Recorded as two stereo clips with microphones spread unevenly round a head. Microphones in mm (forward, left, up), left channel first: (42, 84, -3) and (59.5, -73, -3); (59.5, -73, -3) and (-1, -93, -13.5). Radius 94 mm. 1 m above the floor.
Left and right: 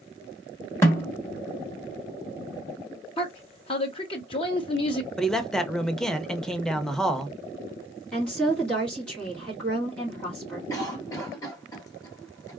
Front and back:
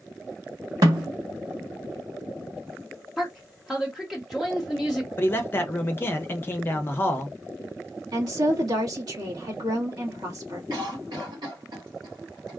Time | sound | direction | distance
0.8 | a snare drum | 170° left | 1.1 m
3.2 | a woman speaking | 125° left | 0.7 m
5.2 | a man speaking | 15° left | 0.7 m
8.1 | a woman speaking | straight behind | 1.7 m
10.7 | a cough | 170° left | 1.7 m